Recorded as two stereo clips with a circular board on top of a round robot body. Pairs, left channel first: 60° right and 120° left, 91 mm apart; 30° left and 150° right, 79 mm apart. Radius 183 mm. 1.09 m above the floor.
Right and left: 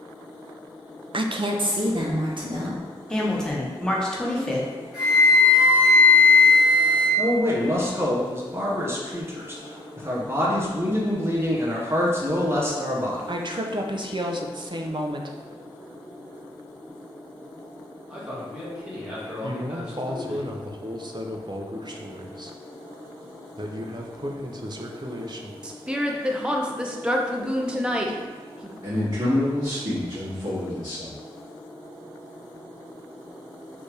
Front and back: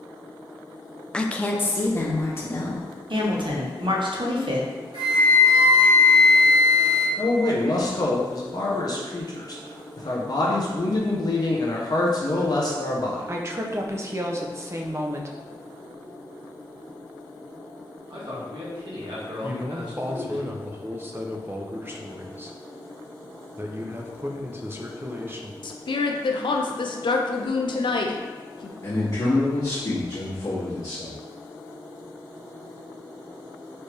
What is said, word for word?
I can't see them where to go. Hamilton, March twenty-fifth. Oh wait, we must go, those barbarous creatures, with our bodies wounded and bleeding, and our hearts no less than our bodies. I tripped up his heels at the same moment. I thought it would be a pity after all you have falsehood on the whole set of vulgar stories that you have put into circulation. Spirit that haunts this dark lagoon tonight. An interminable speech unfolded itself.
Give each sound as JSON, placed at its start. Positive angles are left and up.
{"t": 1.1, "sound": "a woman speaking", "azimuth_deg": 110, "distance_m": 0.5}
{"t": 3.1, "sound": "a woman speaking", "azimuth_deg": -145, "distance_m": 0.9}
{"t": 4.9, "sound": "a flute", "azimuth_deg": -165, "distance_m": 1.9}
{"t": 7.2, "sound": "a man speaking", "azimuth_deg": 60, "distance_m": 0.9}
{"t": 13.3, "sound": "a woman speaking", "azimuth_deg": 155, "distance_m": 0.5}
{"t": 18.1, "sound": "a man speaking", "azimuth_deg": -160, "distance_m": 1.8}
{"t": 19.4, "sound": "a man speaking", "azimuth_deg": 150, "distance_m": 0.7}
{"t": 25.6, "sound": "a woman speaking", "azimuth_deg": 40, "distance_m": 0.6}
{"t": 28.8, "sound": "a man speaking", "azimuth_deg": 75, "distance_m": 1.4}